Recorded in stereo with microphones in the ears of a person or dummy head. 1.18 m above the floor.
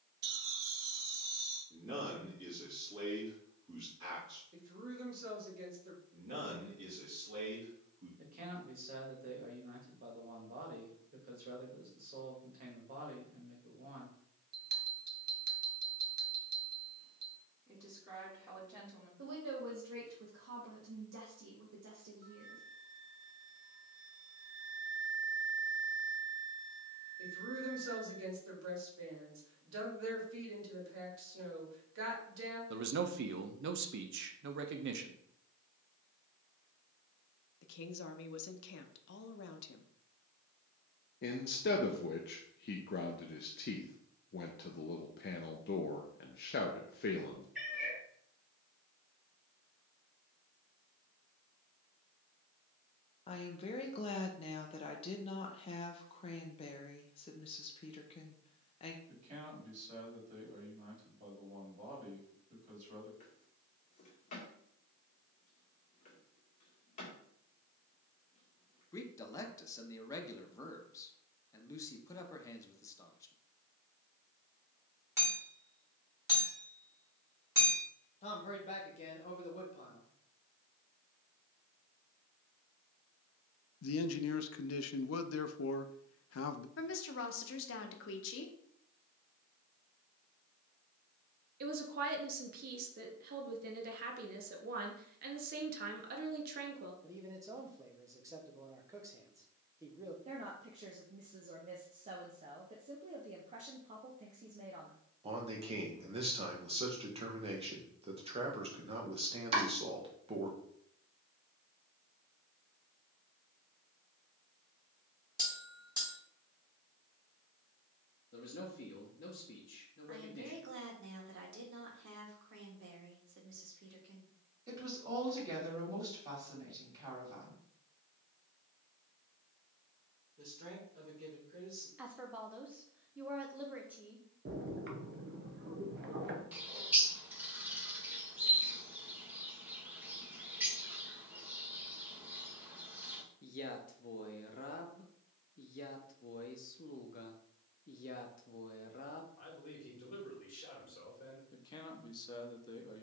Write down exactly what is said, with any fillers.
None is a slave whose acts. They threw themselves against their. None is a slave who. It cannot be said that they are united by the one body, because rather does the soul contain the body and make it one. It described how a gentleman. The window was draped with cobwebs and dusty with the dust of years. They threw themselves against their breastbands, dug their feet into the packed snow, got down. There was no feel, no speech, no recognition. The king's army was encamped all around him. Instead of which, he grounded his teeth, went to the little panel door, and shouted Phelan. I am very glad now that I did not have cranberry, said Missus Peterkin. And it cannot be said that they are united by the one body, because rather. Greek dialectus and the irregular verbs. And Lucy put up her hands with astonishment. Tom hurried back again over the woodpile. The engineer's condition would therefore have. From Mister Rossiter's down to Queechy. It was a quietness and peace that held within it a happiness at one and the same time utterly tranquil. But even its own flavor is acceptable in our cook's hands. He really. They're not pictures of Missus or Miss So-and-so, but simply of the impression Popple thinks he's made on them. On they came, and this time with such determination that the trappers could not withstand the assault, but were. There was no feel, no speech, no recognition. I am very glad now that I did not have cranberry, said Missus Peterkin. It was altogether a most fascinating caravan. The strength of a given criticism. As for Baldos, you are at liberty. Я твой раб, я твой слуга. Я твой раб. I believe he deliberately shot himself, and it cannot be said that they are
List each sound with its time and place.
0.2 s laughter: 55° right (ahead or behind), 0.6 m
1.7 s a man speaking: 30° right (ahead or behind), 2.0 m
4.5 s a woman speaking: 60° right (ahead or behind), 1.5 m
6.1 s a man speaking: 60° right (ahead or behind), 1.7 m
8.2 s a man speaking: 40° right (ahead or behind), 1.6 m
14.5 s a bell: 55° right (ahead or behind), 1.2 m
17.7 s a woman speaking: 20° right (ahead or behind), 1.8 m
19.2 s a woman speaking: 75° right (ahead or behind), 1.0 m
22.2 s a flute: 60° right (ahead or behind), 1.2 m
27.2 s a woman speaking: 85° right, 1.8 m
32.7 s a man speaking: 60° right (ahead or behind), 0.5 m
37.6 s a woman speaking: 65° left (ahead or behind), 0.7 m
41.2 s a man speaking: 55° left (ahead or behind), 0.5 m
47.5 s a cat meowing: centre (ahead or behind), 1.3 m
53.3 s a woman speaking: 35° left (ahead or behind), 0.5 m
59.1 s a man speaking: 50° right (ahead or behind), 2.5 m
63.2 s a drawer: 55° left (ahead or behind), 1.4 m
68.9 s a man speaking: 15° left (ahead or behind), 0.8 m
75.2 s hammering: 5° right (ahead or behind), 2 m
78.2 s a man speaking: 40° left (ahead or behind), 0.8 m
83.8 s a man speaking: 75° left (ahead or behind), 0.5 m
86.8 s a woman speaking: 65° left (ahead or behind), 0.7 m
91.6 s a woman speaking: 55° right (ahead or behind), 0.7 m
97.0 s a man speaking: 10° right (ahead or behind), 0.7 m
100.2 s a woman speaking: 30° right (ahead or behind), 0.7 m
105.2 s a man speaking: 25° right (ahead or behind), 0.9 m
109.5 s chopping: 40° right (ahead or behind), 1.6 m
115.4 s a bell: 15° right (ahead or behind), 1.8 m
118.3 s a man speaking: 50° left (ahead or behind), 0.8 m
120.1 s a woman speaking: 60° right (ahead or behind), 1.4 m
124.7 s a woman speaking: 25° right (ahead or behind), 2.5 m
130.4 s a woman speaking: 35° right (ahead or behind), 1.6 m
132.0 s a woman speaking: centre (ahead or behind), 0.7 m
134.4 s a splash: 50° right (ahead or behind), 0.8 m
136.5 s a bird: 15° right (ahead or behind), 0.7 m
143.4 s a man speaking: 45° left (ahead or behind), 0.6 m
149.4 s a man speaking: 50° left (ahead or behind), 1.8 m
151.5 s a man speaking: 20° left (ahead or behind), 0.7 m